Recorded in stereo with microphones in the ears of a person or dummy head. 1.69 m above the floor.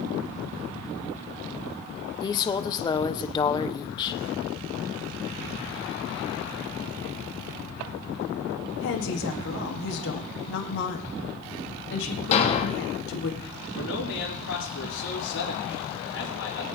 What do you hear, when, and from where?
2.2 s a woman speaking: 25° left (ahead or behind), 0.7 m
8.8 s a woman speaking: 65° left (ahead or behind), 2 m
12.3 s a thud: 40° left (ahead or behind), 1.4 m
13.7 s a man speaking: 80° left, 4.5 m